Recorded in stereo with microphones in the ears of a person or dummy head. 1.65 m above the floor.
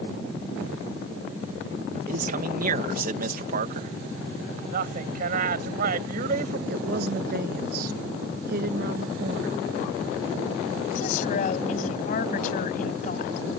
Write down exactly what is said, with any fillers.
It is coming nearer, said Mister Parker. Nothing can add to my beauty. It was an advance, hidden around the corner. This road is the arbiter in thought.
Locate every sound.
2.1 s a man speaking: 45° right (ahead or behind)
4.7 s a woman speaking: 50° right (ahead or behind)
6.7 s a woman speaking: 60° right (ahead or behind)
10.9 s a woman speaking: 50° left (ahead or behind)